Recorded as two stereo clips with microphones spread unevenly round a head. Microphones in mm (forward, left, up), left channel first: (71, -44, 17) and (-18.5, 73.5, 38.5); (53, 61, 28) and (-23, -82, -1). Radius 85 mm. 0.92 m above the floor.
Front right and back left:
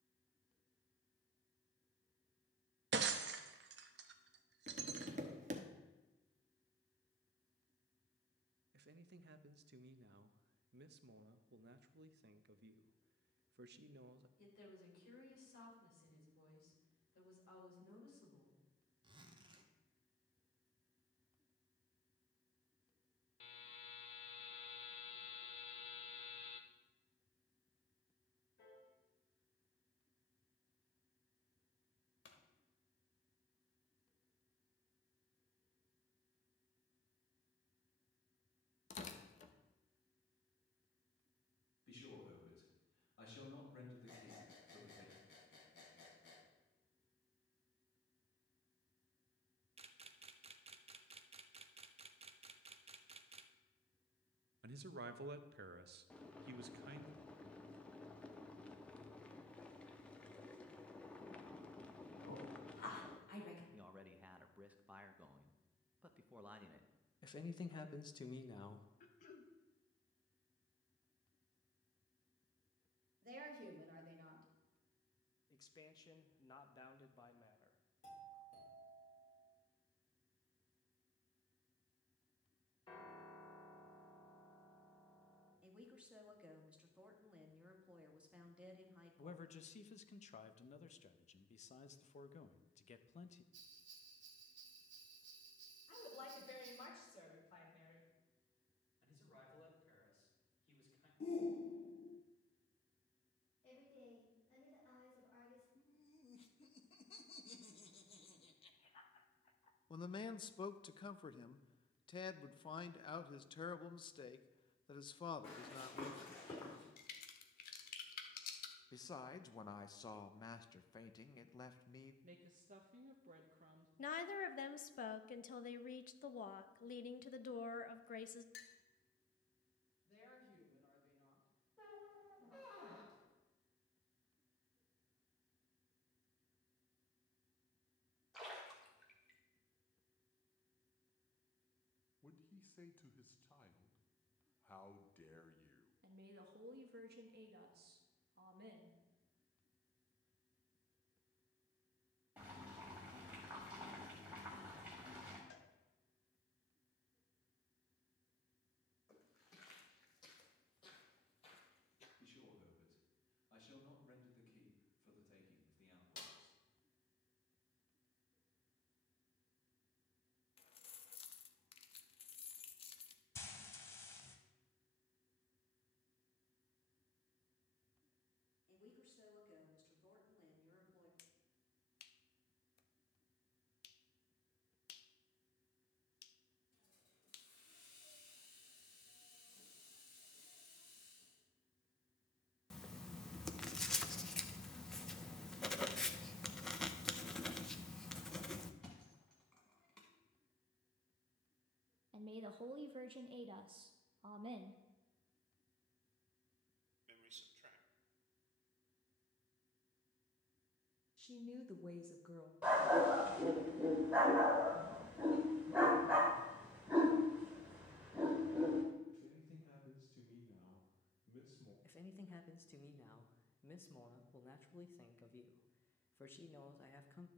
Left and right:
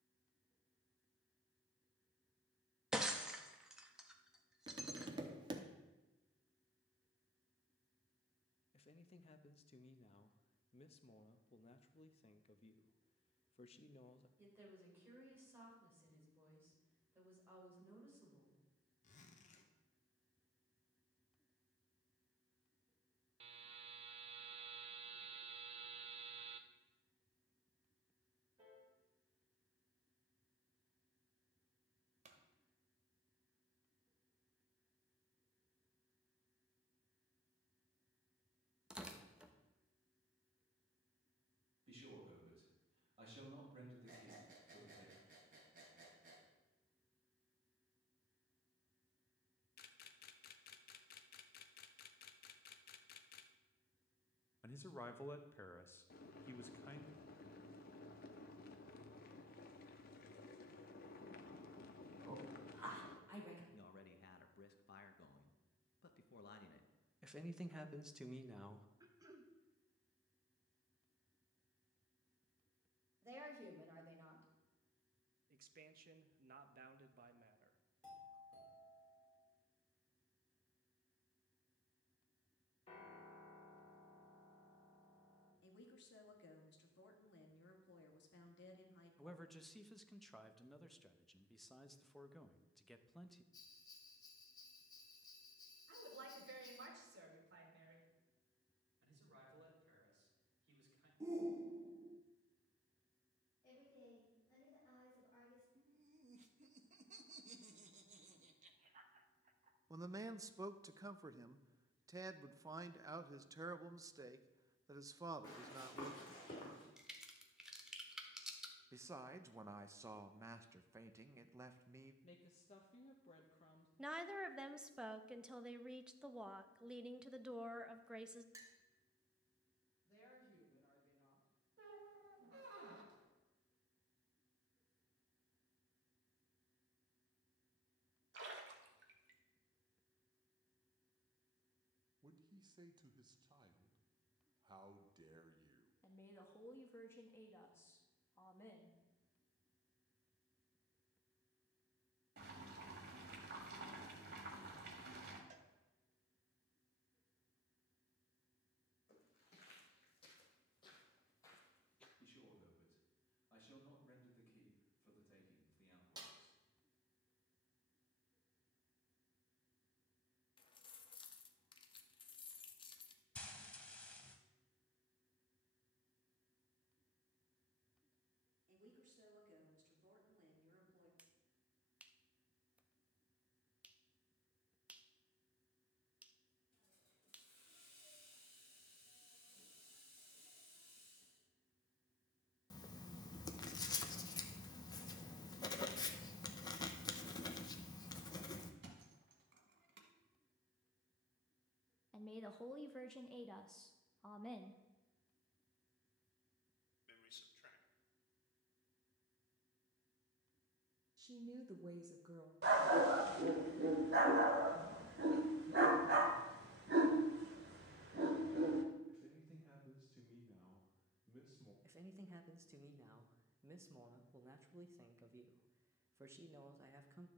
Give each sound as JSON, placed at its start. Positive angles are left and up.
{"t": 2.9, "sound": "breaking glass", "azimuth_deg": 155, "distance_m": 0.6}
{"t": 4.7, "sound": "tapping", "azimuth_deg": 175, "distance_m": 0.7}
{"t": 8.7, "sound": "a man speaking", "azimuth_deg": 120, "distance_m": 0.6}
{"t": 14.4, "sound": "a woman speaking", "azimuth_deg": -40, "distance_m": 3.5}
{"t": 19.0, "sound": "a zipper", "azimuth_deg": 80, "distance_m": 0.9}
{"t": 23.4, "sound": "a buzzer", "azimuth_deg": -80, "distance_m": 0.6}
{"t": 28.6, "sound": "a piano", "azimuth_deg": -45, "distance_m": 5.5}
{"t": 32.2, "sound": "a pop", "azimuth_deg": -70, "distance_m": 1.2}
{"t": 38.9, "sound": "tearing paper", "azimuth_deg": -40, "distance_m": 0.9}
{"t": 41.9, "sound": "a man speaking", "azimuth_deg": -65, "distance_m": 5.0}
{"t": 44.1, "sound": "a squeak", "azimuth_deg": -75, "distance_m": 4.0}
{"t": 49.8, "sound": "a camera shutter", "azimuth_deg": 85, "distance_m": 0.7}
{"t": 54.6, "sound": "a man speaking", "azimuth_deg": 145, "distance_m": 0.6}
{"t": 56.1, "sound": "boiling", "azimuth_deg": 30, "distance_m": 0.7}
{"t": 62.2, "sound": "a woman speaking", "azimuth_deg": -40, "distance_m": 3.0}
{"t": 63.7, "sound": "a man speaking", "azimuth_deg": 40, "distance_m": 0.8}
{"t": 67.2, "sound": "a man speaking", "azimuth_deg": -45, "distance_m": 0.7}
{"t": 69.0, "sound": "throat clearing", "azimuth_deg": -55, "distance_m": 0.9}
{"t": 73.2, "sound": "a woman speaking", "azimuth_deg": 170, "distance_m": 1.6}
{"t": 75.5, "sound": "a man speaking", "azimuth_deg": -110, "distance_m": 0.8}
{"t": 78.0, "sound": "a doorbell", "azimuth_deg": -25, "distance_m": 5.0}
{"t": 82.9, "sound": "a piano", "azimuth_deg": 5, "distance_m": 3.0}
{"t": 85.6, "sound": "a woman speaking", "azimuth_deg": 45, "distance_m": 1.6}
{"t": 89.2, "sound": "a man speaking", "azimuth_deg": -30, "distance_m": 0.7}
{"t": 93.5, "sound": "a bell", "azimuth_deg": 135, "distance_m": 1.0}
{"t": 95.9, "sound": "a woman speaking", "azimuth_deg": -110, "distance_m": 2.5}
{"t": 99.0, "sound": "a man speaking", "azimuth_deg": -105, "distance_m": 4.0}
{"t": 101.2, "sound": "a shout", "azimuth_deg": -60, "distance_m": 0.5}
{"t": 103.6, "sound": "a woman speaking", "azimuth_deg": -5, "distance_m": 5.5}
{"t": 105.8, "sound": "laughter", "azimuth_deg": -95, "distance_m": 1.3}
{"t": 109.9, "sound": "a man speaking", "azimuth_deg": -70, "distance_m": 0.5}
{"t": 115.4, "sound": "running footsteps", "azimuth_deg": -5, "distance_m": 4.5}
{"t": 117.0, "sound": "a crack", "azimuth_deg": -25, "distance_m": 1.1}
{"t": 118.9, "sound": "a man speaking", "azimuth_deg": -75, "distance_m": 0.5}
{"t": 122.2, "sound": "a woman speaking", "azimuth_deg": 110, "distance_m": 0.8}
{"t": 124.0, "sound": "a woman speaking", "azimuth_deg": -35, "distance_m": 0.6}
{"t": 128.5, "sound": "a clink", "azimuth_deg": -45, "distance_m": 1.0}
{"t": 130.1, "sound": "a woman speaking", "azimuth_deg": -10, "distance_m": 4.5}
{"t": 131.8, "sound": "a squeak", "azimuth_deg": -140, "distance_m": 1.5}
{"t": 138.3, "sound": "a splash", "azimuth_deg": -145, "distance_m": 1.3}
{"t": 142.2, "sound": "a man speaking", "azimuth_deg": -110, "distance_m": 0.8}
{"t": 146.0, "sound": "a woman speaking", "azimuth_deg": 145, "distance_m": 1.4}
{"t": 152.4, "sound": "boiling", "azimuth_deg": -155, "distance_m": 1.4}
{"t": 155.5, "sound": "a cowbell", "azimuth_deg": -70, "distance_m": 0.7}
{"t": 159.1, "sound": "footsteps", "azimuth_deg": 15, "distance_m": 3.5}
{"t": 162.2, "sound": "a man speaking", "azimuth_deg": -15, "distance_m": 5.0}
{"t": 166.2, "sound": "a snare drum", "azimuth_deg": -60, "distance_m": 1.9}
{"t": 170.6, "sound": "keys jangling", "azimuth_deg": 0, "distance_m": 0.7}
{"t": 173.3, "sound": "frying", "azimuth_deg": 20, "distance_m": 0.8}
{"t": 178.7, "sound": "a woman speaking", "azimuth_deg": -85, "distance_m": 3.0}
{"t": 181.2, "sound": "a finger snap", "azimuth_deg": -35, "distance_m": 0.6}
{"t": 186.7, "sound": "a hiss", "azimuth_deg": -20, "distance_m": 5.0}
{"t": 192.7, "sound": "writing", "azimuth_deg": 10, "distance_m": 0.7}
{"t": 198.8, "sound": "a thud", "azimuth_deg": -145, "distance_m": 1.3}
{"t": 202.1, "sound": "a woman speaking", "azimuth_deg": 165, "distance_m": 0.5}
{"t": 207.1, "sound": "a man speaking", "azimuth_deg": 90, "distance_m": 1.0}
{"t": 211.2, "sound": "a woman speaking", "azimuth_deg": -120, "distance_m": 0.9}
{"t": 212.6, "sound": "a dog barking", "azimuth_deg": -155, "distance_m": 1.1}
{"t": 219.1, "sound": "a man speaking", "azimuth_deg": -40, "distance_m": 1.4}
{"t": 221.8, "sound": "a man speaking", "azimuth_deg": -90, "distance_m": 0.9}